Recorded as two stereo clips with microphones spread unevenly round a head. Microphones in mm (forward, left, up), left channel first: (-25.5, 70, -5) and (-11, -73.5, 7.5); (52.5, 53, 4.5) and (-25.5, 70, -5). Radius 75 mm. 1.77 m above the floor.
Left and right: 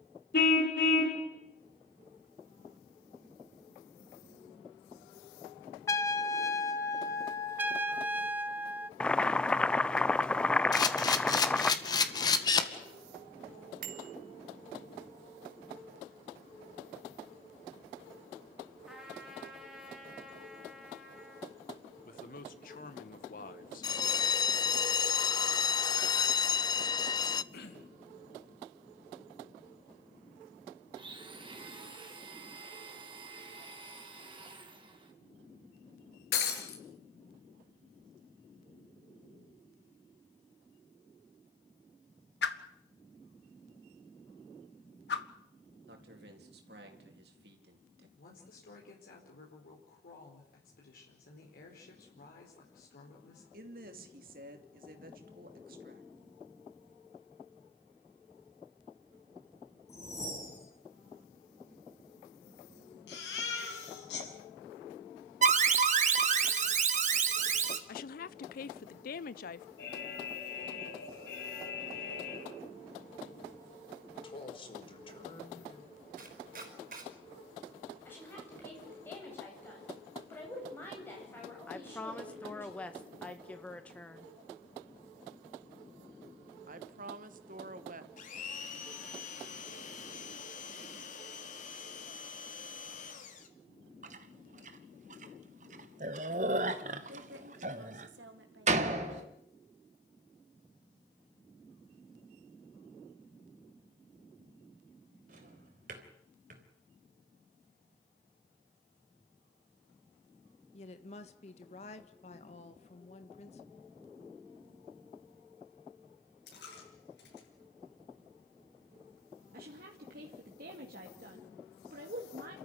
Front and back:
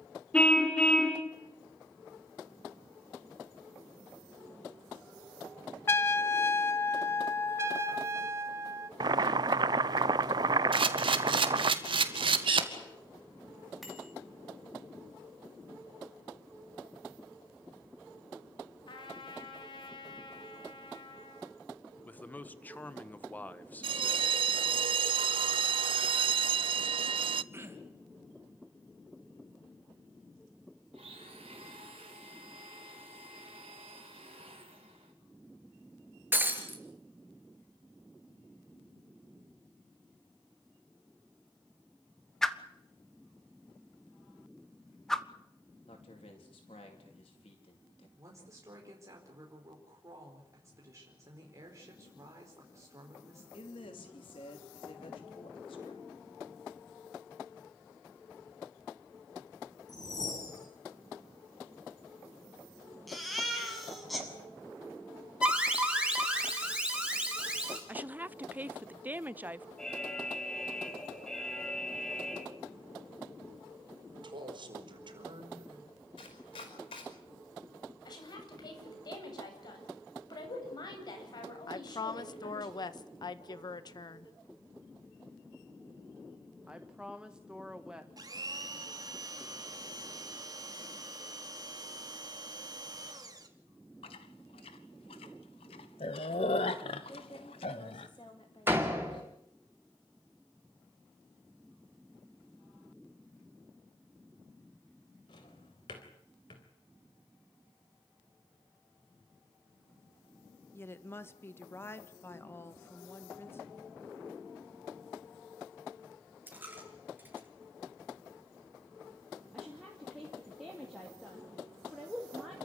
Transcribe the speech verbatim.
Charming of wives. Doctor Vince sprang to his feet and... Once the story gets out, the river will crawl with expeditions, and the airships rise like a storm of mist. In this, he said, is a vegetable extract. I shall have to pay for the damage I've... Tall soldier turn. I promised Dora West I'd give her a turn. I promised Dora West. Yet it must be derived by all from one principle. I shall have to pay for the damage I've done, but I wouldn't mind.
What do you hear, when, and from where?
0.3 s a car horn: 60° left, 3.5 m
5.9 s a trumpet: 25° left, 1.3 m
7.6 s a trumpet: 145° right, 0.6 m
9.0 s boiling: straight behind, 0.5 m
10.7 s a camera shutter: 160° left, 2.0 m
13.8 s a bicycle bell: 100° right, 2.5 m
18.9 s a trumpet: 5° left, 4 m
22.1 s a man speaking: 55° left, 1.7 m
23.8 s a bell: 160° left, 0.6 m
27.5 s throat clearing: 110° left, 2.5 m
30.9 s a blender: 140° right, 2.5 m
36.3 s breaking glass: 100° left, 5 m
42.4 s a whoosh: 70° left, 1.6 m
45.9 s a man speaking: 60° right, 4 m
48.2 s a woman speaking: 120° left, 4.5 m
53.5 s a woman speaking: 55° right, 3 m
59.9 s a whoosh: 25° left, 8.5 m
63.1 s a baby crying: 75° left, 7 m
65.4 s an alarm: 105° right, 1.8 m
67.9 s a woman speaking: 100° left, 0.7 m
69.8 s an alarm: 70° left, 4 m
74.1 s a man speaking: 150° left, 5 m
76.2 s chopping: 50° right, 5 m
78.0 s a woman speaking: 20° left, 8.5 m
81.7 s a woman speaking: 10° left, 1.6 m
86.7 s a woman speaking: 105° right, 1.5 m
88.2 s a blender: 130° left, 2.5 m
94.0 s chewing: 40° right, 1.3 m
97.1 s a woman speaking: 75° right, 3.5 m
98.7 s a door slam: 115° right, 2.5 m
105.3 s a drawer: 50° right, 3.5 m
110.7 s a woman speaking: 45° left, 1.7 m
116.5 s a dropped coin: 100° left, 8 m
119.5 s a woman speaking: 100° right, 2.5 m